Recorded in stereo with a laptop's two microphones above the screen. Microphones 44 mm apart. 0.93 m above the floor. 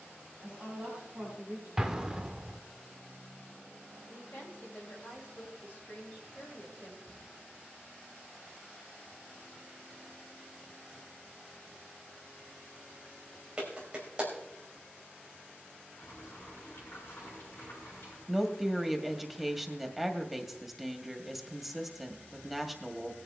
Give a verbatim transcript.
And Allah forgives you. We fancy that her eyes looked a strange, curious image. No theory of education that aggravates this danger is consistent with national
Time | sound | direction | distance
0.4 | a woman speaking | 25° right (ahead or behind) | 6 m
1.8 | an explosion | 10° right (ahead or behind) | 0.8 m
4.1 | a woman speaking | 45° left (ahead or behind) | 5 m
7.1 | a cupboard door | 10° left (ahead or behind) | 4.5 m
13.6 | a clap | 25° right (ahead or behind) | 3 m
16.0 | boiling | 65° left (ahead or behind) | 6.5 m
18.3 | a woman speaking | 5° right (ahead or behind) | 2 m